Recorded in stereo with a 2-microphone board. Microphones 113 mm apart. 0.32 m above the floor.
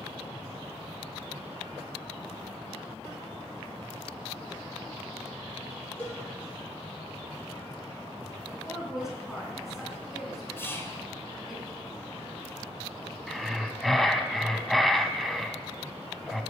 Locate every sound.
6.0 s a cowbell: 10° left (ahead or behind), 4 m
8.5 s a woman speaking: centre (ahead or behind), 2.5 m
10.6 s whispering: 20° left (ahead or behind), 1.1 m
13.3 s breathing: centre (ahead or behind), 0.5 m